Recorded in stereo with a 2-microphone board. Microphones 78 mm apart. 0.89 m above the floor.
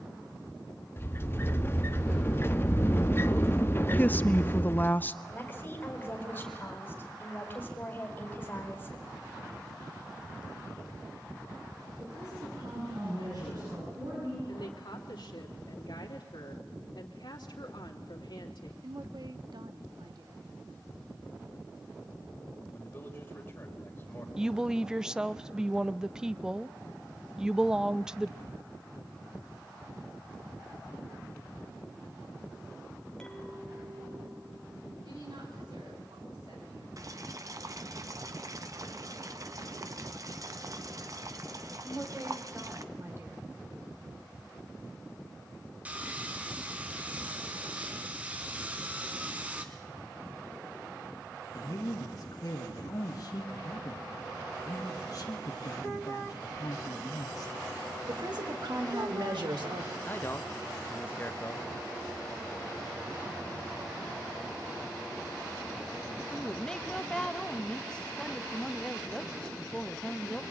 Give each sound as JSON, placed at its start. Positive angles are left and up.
{"t": 1.0, "sound": "a sliding door", "side_deg": 30, "distance_m": 0.7}
{"t": 3.9, "sound": "a woman speaking", "side_deg": 25, "distance_m": 0.8}
{"t": 5.3, "sound": "a woman speaking", "side_deg": 25, "distance_m": 5.5}
{"t": 12.0, "sound": "a woman speaking", "side_deg": -55, "distance_m": 9.5}
{"t": 14.5, "sound": "a woman speaking", "side_deg": 75, "distance_m": 3.0}
{"t": 18.8, "sound": "a woman speaking", "side_deg": -65, "distance_m": 1.3}
{"t": 22.7, "sound": "a man speaking", "side_deg": 25, "distance_m": 4.5}
{"t": 24.4, "sound": "a woman speaking", "side_deg": -10, "distance_m": 0.7}
{"t": 33.2, "sound": "a clink", "side_deg": 10, "distance_m": 3.5}
{"t": 35.0, "sound": "a woman speaking", "side_deg": -85, "distance_m": 8.0}
{"t": 37.0, "sound": "boiling", "side_deg": -45, "distance_m": 1.1}
{"t": 41.8, "sound": "a woman speaking", "side_deg": -35, "distance_m": 3.5}
{"t": 45.9, "sound": "sawing", "side_deg": -15, "distance_m": 1.8}
{"t": 51.5, "sound": "a man speaking", "side_deg": 50, "distance_m": 2.0}
{"t": 58.1, "sound": "a woman speaking", "side_deg": -75, "distance_m": 3.5}
{"t": 60.1, "sound": "a man speaking", "side_deg": 25, "distance_m": 0.8}
{"t": 66.3, "sound": "a woman speaking", "side_deg": 10, "distance_m": 0.7}